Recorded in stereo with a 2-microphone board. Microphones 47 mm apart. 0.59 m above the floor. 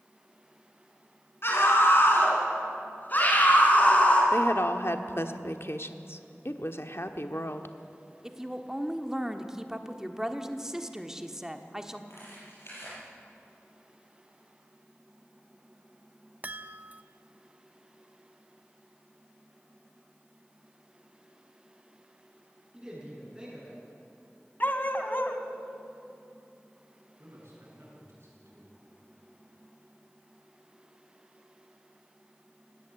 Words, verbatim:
They had all had pleasant vacations. It was a happy world. If you will only learn to keep up with your brothers and sisters, she said, I shall... He didn't even think of it.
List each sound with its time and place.
1.4 s a scream: 50° left (ahead or behind), 5 m; by 4.2 s 30° left (ahead or behind), 5.5 m
4.3 s a woman speaking: 55° left (ahead or behind), 1.1 m
8.2 s a woman speaking: 10° right (ahead or behind), 1.2 m
12.1 s tearing paper: 65° left (ahead or behind), 7 m
16.4 s a chime: 35° right (ahead or behind), 0.5 m
22.7 s a woman speaking: 15° right (ahead or behind), 9 m
24.6 s a dog barking: 40° left (ahead or behind), 1.3 m
27.2 s a man speaking: 65° right (ahead or behind), 7.5 m